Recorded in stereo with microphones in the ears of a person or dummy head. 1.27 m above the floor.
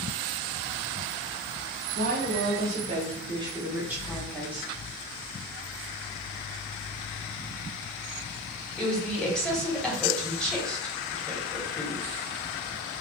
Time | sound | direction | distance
1.9 | a woman speaking | 55° right (ahead or behind) | 1.5 m
8.8 | a woman speaking | centre (ahead or behind) | 1.8 m